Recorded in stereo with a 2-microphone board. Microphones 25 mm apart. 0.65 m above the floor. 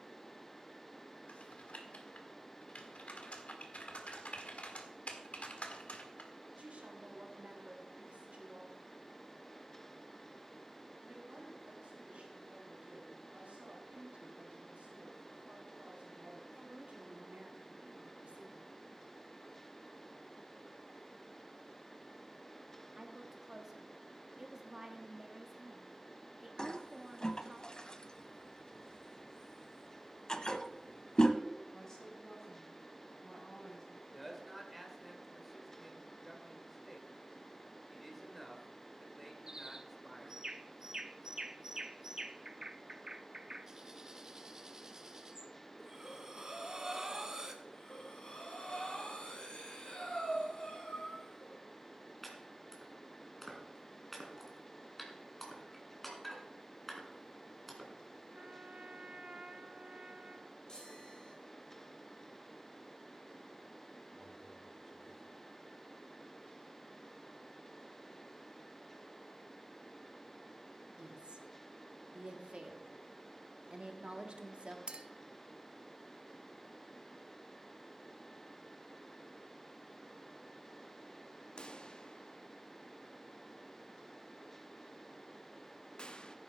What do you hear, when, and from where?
1.3 s typing on a keyboard: 60° left (ahead or behind), 1.7 m
6.6 s a woman speaking: 65° right (ahead or behind), 2.5 m
11.0 s a woman speaking: 70° right (ahead or behind), 4 m
16.5 s a woman speaking: 55° right (ahead or behind), 2 m
23.0 s a woman speaking: 20° right (ahead or behind), 1.1 m
26.6 s a toilet flushing: 35° left (ahead or behind), 0.8 m
31.7 s a woman speaking: 20° left (ahead or behind), 5 m
33.9 s a man speaking: 5° right (ahead or behind), 2.5 m
39.5 s a bird: 25° right (ahead or behind), 0.6 m
45.8 s breathing: 25° right (ahead or behind), 1.5 m
47.6 s breathing: 35° left (ahead or behind), 6 m
52.2 s chopping: 10° left (ahead or behind), 2.5 m
58.3 s a trumpet: 45° right (ahead or behind), 0.5 m
60.7 s a chime: 40° left (ahead or behind), 3 m
64.1 s a man speaking: 10° left (ahead or behind), 1.9 m
71.0 s a woman speaking: 50° right (ahead or behind), 1.5 m
74.9 s a clink: 45° right (ahead or behind), 0.8 m
81.6 s a pop: 35° left (ahead or behind), 0.6 m